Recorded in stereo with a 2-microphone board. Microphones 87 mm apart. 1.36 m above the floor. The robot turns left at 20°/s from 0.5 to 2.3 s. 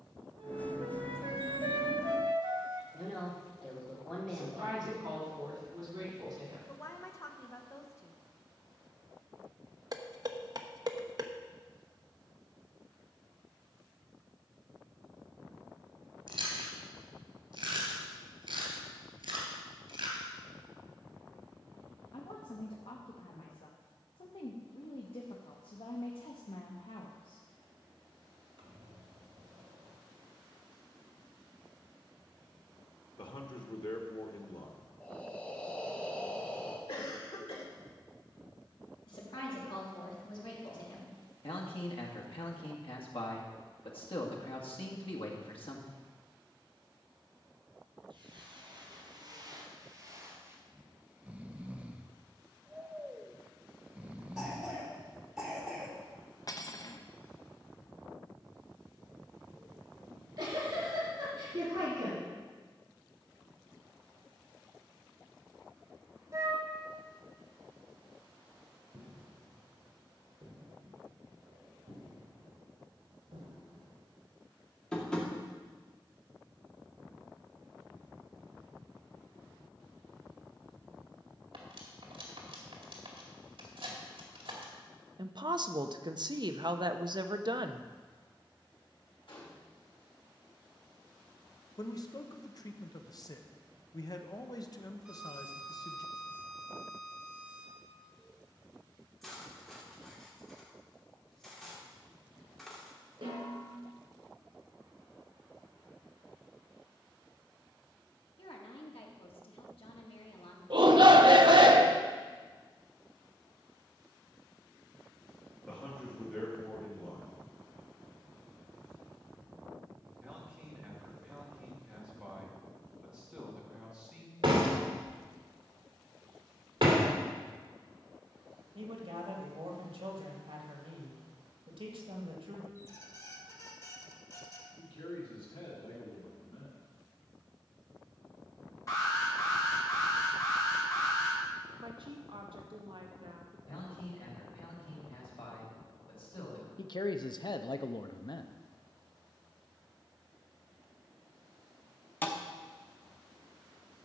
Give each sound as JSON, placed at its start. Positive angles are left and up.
{"t": 0.4, "sound": "a flute", "azimuth_deg": -90, "distance_m": 0.9}
{"t": 2.9, "sound": "a woman speaking", "side_deg": 10, "distance_m": 3.0}
{"t": 4.3, "sound": "a woman speaking", "side_deg": -50, "distance_m": 5.5}
{"t": 6.7, "sound": "a woman speaking", "side_deg": 30, "distance_m": 1.2}
{"t": 9.9, "sound": "dishes clattering", "side_deg": -50, "distance_m": 0.8}
{"t": 16.3, "sound": "chewing", "side_deg": -70, "distance_m": 2.5}
{"t": 22.1, "sound": "a woman speaking", "side_deg": 80, "distance_m": 1.1}
{"t": 28.6, "sound": "a squeak", "side_deg": -80, "distance_m": 2.5}
{"t": 33.2, "sound": "a man speaking", "side_deg": 60, "distance_m": 1.2}
{"t": 35.0, "sound": "breathing", "side_deg": 15, "distance_m": 1.4}
{"t": 36.9, "sound": "a cough", "side_deg": 85, "distance_m": 3.0}
{"t": 39.1, "sound": "a woman speaking", "side_deg": 60, "distance_m": 3.5}
{"t": 41.4, "sound": "a man speaking", "side_deg": 80, "distance_m": 1.9}
{"t": 48.1, "sound": "footsteps", "side_deg": -60, "distance_m": 2.5}
{"t": 50.7, "sound": "snoring", "side_deg": -15, "distance_m": 0.7}
{"t": 54.4, "sound": "a cough", "side_deg": -10, "distance_m": 4.0}
{"t": 56.5, "sound": "cutlery clinking", "side_deg": 45, "distance_m": 0.7}
{"t": 60.1, "sound": "a giggle", "side_deg": -45, "distance_m": 5.0}
{"t": 66.3, "sound": "a flute", "side_deg": -40, "distance_m": 1.4}
{"t": 68.9, "sound": "footsteps", "side_deg": -60, "distance_m": 3.0}
{"t": 74.9, "sound": "tapping", "side_deg": 10, "distance_m": 2.0}
{"t": 81.5, "sound": "cutlery clinking", "side_deg": -75, "distance_m": 2.0}
{"t": 85.2, "sound": "a woman speaking", "side_deg": -55, "distance_m": 0.6}
{"t": 89.3, "sound": "a gunshot", "side_deg": 75, "distance_m": 3.0}
{"t": 91.8, "sound": "a man speaking", "side_deg": 45, "distance_m": 0.9}
{"t": 95.0, "sound": "a violin", "side_deg": -10, "distance_m": 1.2}
{"t": 99.2, "sound": "cutlery clinking", "side_deg": 0, "distance_m": 2.5}
{"t": 103.2, "sound": "a snare drum", "side_deg": -65, "distance_m": 6.0}
{"t": 108.4, "sound": "a woman speaking", "side_deg": 90, "distance_m": 1.9}
{"t": 110.7, "sound": "a shout", "side_deg": -60, "distance_m": 1.0}
{"t": 115.7, "sound": "a man speaking", "side_deg": 10, "distance_m": 2.0}
{"t": 120.2, "sound": "a man speaking", "side_deg": -10, "distance_m": 3.0}
{"t": 124.4, "sound": "a door slam", "side_deg": -70, "distance_m": 2.5}
{"t": 128.8, "sound": "a man speaking", "side_deg": -80, "distance_m": 2.0}
{"t": 132.8, "sound": "a squeak", "side_deg": 40, "distance_m": 1.8}
{"t": 134.8, "sound": "a man speaking", "side_deg": 75, "distance_m": 3.5}
{"t": 138.9, "sound": "an alarm", "side_deg": 35, "distance_m": 4.0}
{"t": 141.8, "sound": "a woman speaking", "side_deg": -70, "distance_m": 0.7}
{"t": 143.7, "sound": "a man speaking", "side_deg": 75, "distance_m": 3.5}
{"t": 146.8, "sound": "a man speaking", "side_deg": 55, "distance_m": 0.5}
{"t": 152.2, "sound": "a thud", "side_deg": 20, "distance_m": 1.0}